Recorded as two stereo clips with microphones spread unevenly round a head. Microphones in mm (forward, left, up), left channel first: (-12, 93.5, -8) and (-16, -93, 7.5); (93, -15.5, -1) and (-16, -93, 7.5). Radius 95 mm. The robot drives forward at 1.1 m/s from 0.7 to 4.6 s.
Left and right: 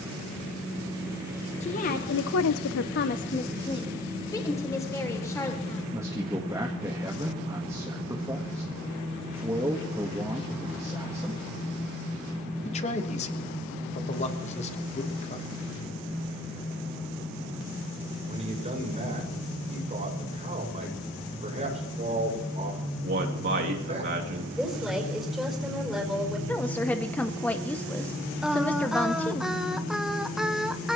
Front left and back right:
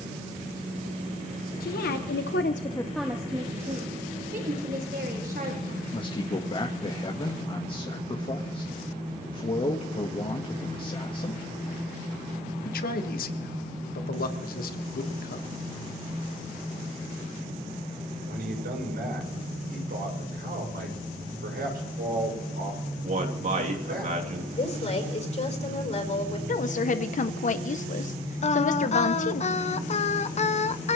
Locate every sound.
1.6 s a woman speaking: 30° left, 1.3 m; by 5.8 s 165° left, 2.5 m
5.9 s a man speaking: 15° right, 1.6 m
12.7 s a man speaking: 30° left, 1.7 m
18.3 s a man speaking: 150° right, 7 m
23.0 s a man speaking: 125° right, 3 m
24.6 s a woman speaking: straight ahead, 4.5 m
26.5 s a woman speaking: 5° left, 0.8 m
28.4 s singing: 5° right, 0.9 m